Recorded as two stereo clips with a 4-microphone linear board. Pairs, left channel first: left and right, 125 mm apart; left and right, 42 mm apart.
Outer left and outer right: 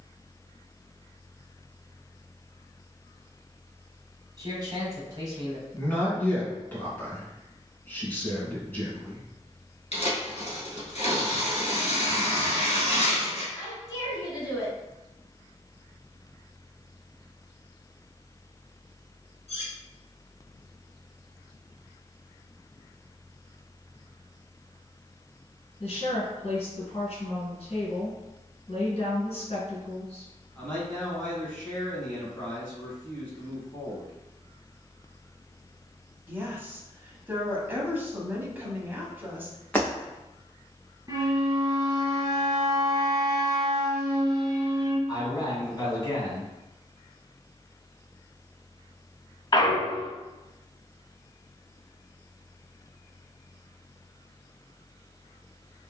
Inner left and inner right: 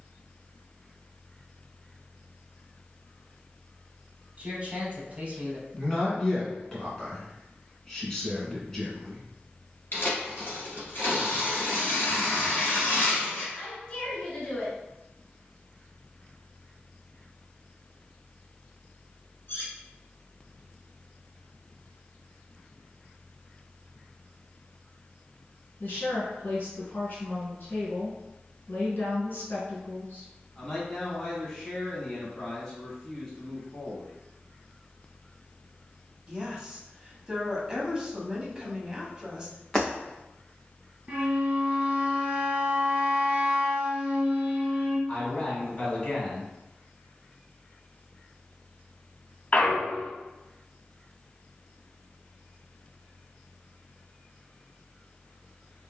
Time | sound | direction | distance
4.4 | a man speaking | 35° right (ahead or behind) | 1.5 m
5.7 | a man speaking | 15° left (ahead or behind) | 2.0 m
9.9 | tearing paper | 60° left (ahead or behind) | 2.0 m
13.6 | a woman speaking | 30° left (ahead or behind) | 1.5 m
19.5 | cutlery clinking | 60° left (ahead or behind) | 1.9 m
25.8 | a woman speaking | 55° left (ahead or behind) | 1.9 m
30.6 | a man speaking | 10° left (ahead or behind) | 1.8 m
36.3 | a woman speaking | 20° right (ahead or behind) | 1.0 m
39.7 | breaking glass | 10° left (ahead or behind) | 1.7 m
41.1 | a flute | 30° right (ahead or behind) | 1.2 m
45.1 | a man speaking | 35° left (ahead or behind) | 1.8 m
49.5 | a clunk | 35° left (ahead or behind) | 0.6 m